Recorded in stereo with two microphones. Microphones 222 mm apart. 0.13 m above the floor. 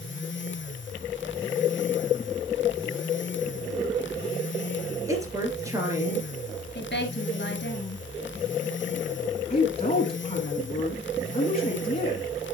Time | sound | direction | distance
5.1 | a woman speaking | 15° right (ahead or behind) | 2.5 m
6.8 | a woman speaking | 50° left (ahead or behind) | 1.9 m
9.5 | a woman speaking | 25° left (ahead or behind) | 1.4 m